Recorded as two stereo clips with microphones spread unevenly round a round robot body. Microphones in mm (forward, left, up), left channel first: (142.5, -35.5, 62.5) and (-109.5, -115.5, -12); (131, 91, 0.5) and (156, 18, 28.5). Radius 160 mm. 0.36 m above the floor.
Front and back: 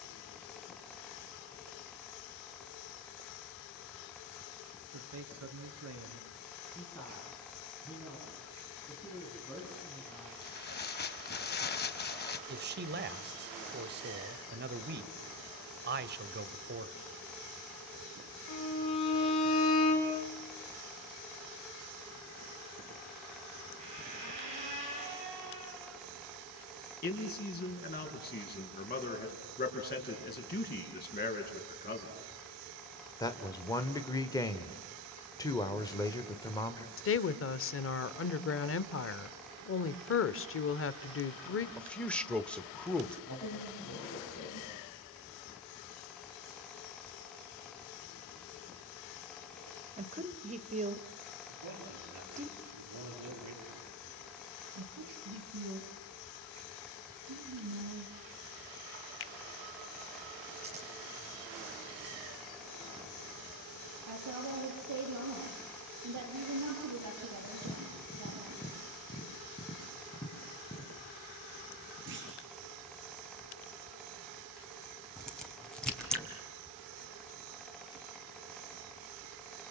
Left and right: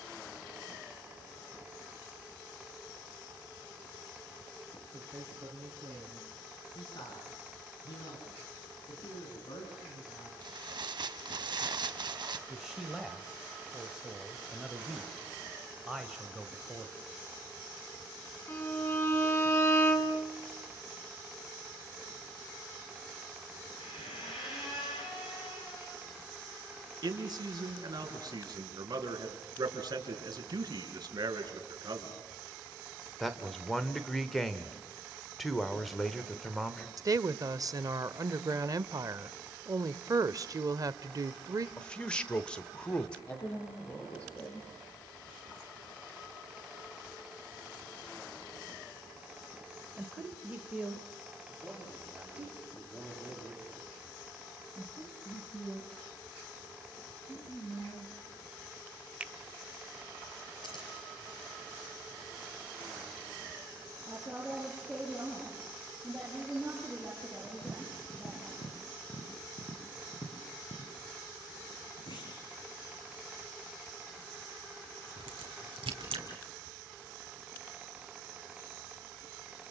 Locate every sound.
4.9 s a man speaking: 145° right, 4 m
6.8 s a man speaking: 100° left, 4.5 m
10.4 s tearing paper: 40° right, 1.1 m
12.5 s a man speaking: 170° right, 1.3 m
18.5 s a violin: 55° left, 5 m
23.8 s a squeak: 125° left, 8.5 m
27.0 s a man speaking: 40° right, 5 m
33.2 s a man speaking: 115° left, 1.3 m
37.0 s a woman speaking: 20° right, 1.1 m
41.8 s a man speaking: 125° left, 1.0 m
43.3 s a woman speaking: 60° left, 9 m
50.0 s a woman speaking: 170° right, 1.2 m
51.5 s a man speaking: 160° right, 8 m
54.8 s a woman speaking: straight behind, 3 m
59.2 s a finger snap: 30° left, 0.8 m
60.6 s scissors: 130° left, 5 m
64.0 s a woman speaking: 165° right, 7.5 m
67.6 s tapping: 90° left, 6 m
72.1 s a clunk: 150° left, 4 m
75.2 s a crack: 75° right, 3 m